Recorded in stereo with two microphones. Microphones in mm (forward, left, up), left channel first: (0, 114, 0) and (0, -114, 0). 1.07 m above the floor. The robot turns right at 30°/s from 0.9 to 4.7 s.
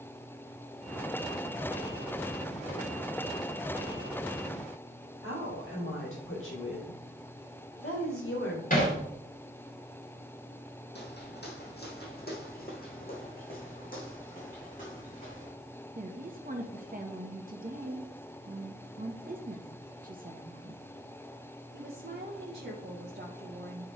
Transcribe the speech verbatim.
How am I to put you in? That is your... There is one of the family here today. On business, she said. He was smiling and cheerful, was Doctor Warren.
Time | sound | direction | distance
5.2 | a woman speaking | 70° left (ahead or behind) | 3 m
8.7 | hammering | 40° left (ahead or behind) | 2 m
10.9 | footsteps | 50° left (ahead or behind) | 1.9 m
15.9 | a woman speaking | 40° right (ahead or behind) | 1.4 m
21.7 | a woman speaking | 55° right (ahead or behind) | 1.2 m